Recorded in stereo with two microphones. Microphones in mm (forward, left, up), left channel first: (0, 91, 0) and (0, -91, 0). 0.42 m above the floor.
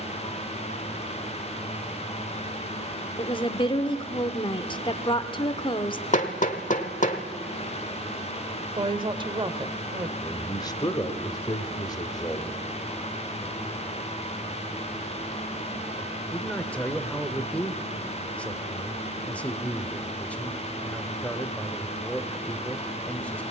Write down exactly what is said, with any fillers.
It was a bitterly cold night that brought to a close. Oh, he's not too rough. Okay, he stood up. His face was exalted. Didn't I tell you how it would be? Said Tom, as he leaned and talked, half guarded by the four people, and just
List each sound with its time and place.
3.2 s a woman speaking: 25° left (ahead or behind), 1.0 m
6.1 s hammering: 45° left (ahead or behind), 1.3 m
8.8 s a woman speaking: 25° right (ahead or behind), 1.2 m
10.2 s a man speaking: 20° left (ahead or behind), 1.5 m
16.3 s a man speaking: 5° left (ahead or behind), 1.1 m